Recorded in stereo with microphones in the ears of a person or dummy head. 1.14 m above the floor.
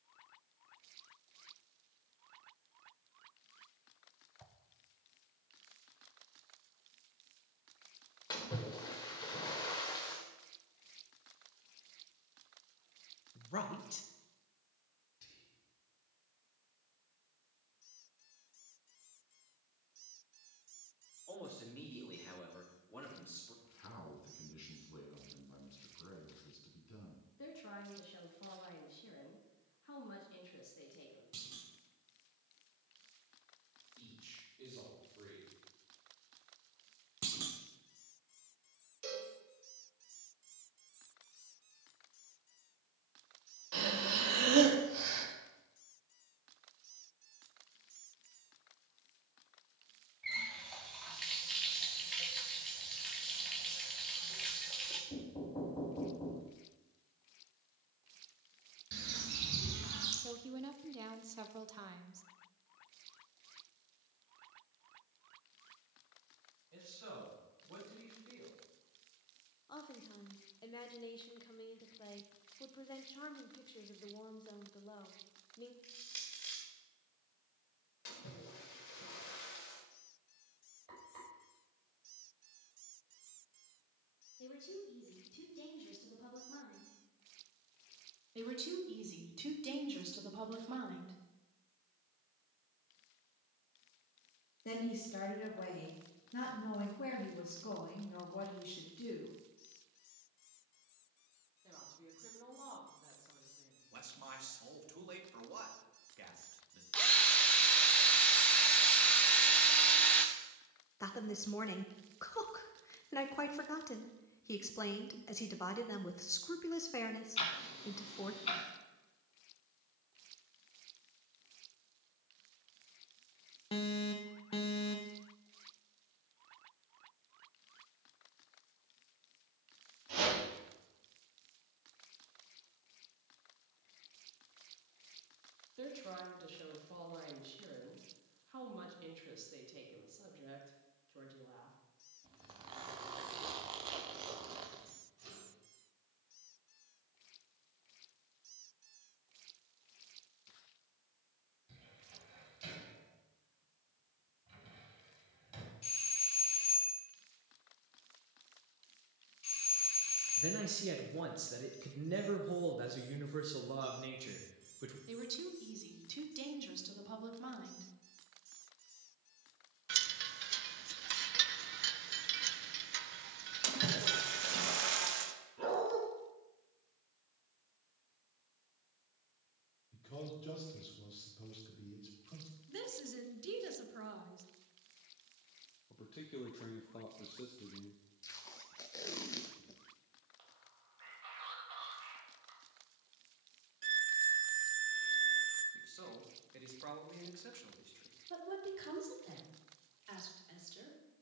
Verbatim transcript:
Right. Almost immediately, however, one of them spr- How the conditions laid on him by Mister Gray was this to be done? They're trying to show Fala and Chiron how much interest they take in each is all free. So he went up and down several times. If so, what did he feel? Oftentimes, imagination coming into play would present charming pictures of the warm zones below. Mean- They were too easy, too dangerous to the public mind. They were too easy, too dangerous to the public mind. Then he started away, not knowing where he was going nor what he should do. There ought to be a criminal law for that sort of thing. What's my soul too late for what? Gasped Mister Got them this morning. Cook! And I'd quite forgotten, he explained as he divided them with scrupulous fairness into four. They're trying to show Fala and Chiron how much interest they take in the subject. Georgie laughed. Then I see at once that it could never hold as a universal law of nature. But they were too easy, too dangerous to the public mind. Because justice was supposed to be its principle. This is indeed a surprise. A particular train of thought persisted in If so, it is probably an exceptional history. But what becomes of them? Asked Esther.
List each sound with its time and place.
4.4 s a whoosh: 5° right (ahead or behind), 0.8 m
8.3 s a splash: 25° left (ahead or behind), 1.0 m
13.3 s a woman speaking: 35° left (ahead or behind), 0.9 m
15.2 s whispering: 80° left, 3.5 m
21.3 s a man speaking: 10° left (ahead or behind), 2.5 m
23.6 s a man speaking: 80° left, 3 m
27.4 s a woman speaking: 65° left (ahead or behind), 1.5 m
31.3 s a clunk: 20° right (ahead or behind), 2.0 m
34.0 s a man speaking: 50° right (ahead or behind), 3.5 m
37.2 s a clunk: 15° right (ahead or behind), 0.9 m
39.0 s a cowbell: 45° right (ahead or behind), 3 m
43.7 s breathing: 85° right, 2.0 m
50.2 s a running tap: centre (ahead or behind), 1.4 m
55.1 s knocking: 20° left (ahead or behind), 1.8 m
58.9 s a bird: 65° right (ahead or behind), 3 m
60.2 s a woman speaking: 20° right (ahead or behind), 0.8 m
66.7 s a man speaking: 70° right (ahead or behind), 6 m
69.7 s a woman speaking: 20° left (ahead or behind), 0.9 m
75.8 s crushing: 10° left (ahead or behind), 1.8 m
78.0 s a splash: 65° left (ahead or behind), 2 m
80.9 s frying: 45° right (ahead or behind), 5.5 m
84.4 s a woman speaking: 70° left (ahead or behind), 2.0 m
88.3 s a woman speaking: 35° right (ahead or behind), 2.0 m
94.7 s a woman speaking: 50° left (ahead or behind), 1.5 m
101.6 s a woman speaking: 20° right (ahead or behind), 2.5 m
103.9 s a man speaking: 60° right (ahead or behind), 2 m
106.9 s a drill: 5° left (ahead or behind), 0.8 m
111.0 s a woman speaking: 15° left (ahead or behind), 0.9 m
117.4 s ticking: 35° left (ahead or behind), 1.7 m
123.7 s an alarm: 30° left (ahead or behind), 0.6 m
130.1 s a whoosh: 75° right (ahead or behind), 5.5 m
135.8 s a woman speaking: 75° right (ahead or behind), 1.7 m
142.2 s a zipper: 25° right (ahead or behind), 0.9 m
145.2 s a microwave: 35° right (ahead or behind), 5 m
151.7 s a cupboard door: 35° right (ahead or behind), 3 m
155.8 s a doorbell: 35° left (ahead or behind), 1.2 m
160.4 s a man speaking: 60° right (ahead or behind), 1.0 m
165.1 s a woman speaking: 65° right (ahead or behind), 2.0 m
169.9 s a chime: 55° right (ahead or behind), 0.5 m
173.6 s a splash: 65° right (ahead or behind), 1.1 m
175.6 s a dog barking: 80° right, 5 m
179.9 s a man speaking: 30° left (ahead or behind), 2.5 m
182.7 s a woman speaking: 65° right (ahead or behind), 1.6 m
185.9 s a man speaking: 35° left (ahead or behind), 0.8 m
188.2 s tape being pulled: 20° left (ahead or behind), 0.7 m
190.4 s a man speaking: 30° right (ahead or behind), 3.5 m
193.8 s a violin: 40° right (ahead or behind), 1.0 m
195.7 s a man speaking: 65° right (ahead or behind), 1.8 m
198.3 s a woman speaking: 50° right (ahead or behind), 3 m